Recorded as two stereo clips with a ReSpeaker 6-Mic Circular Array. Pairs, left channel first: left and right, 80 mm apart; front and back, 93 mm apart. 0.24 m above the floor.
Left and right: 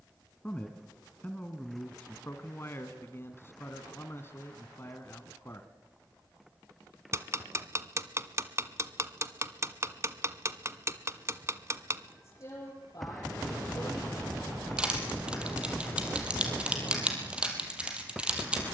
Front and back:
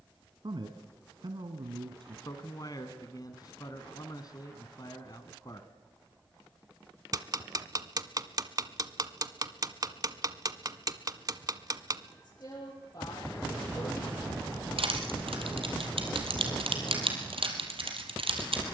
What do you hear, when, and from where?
0.4 s a man speaking: 160° left, 1.8 m
2.2 s a man speaking: 35° left, 2 m
7.1 s ticking: 135° right, 0.9 m
12.2 s a woman speaking: 45° left, 9 m
14.8 s crushing: 165° right, 4 m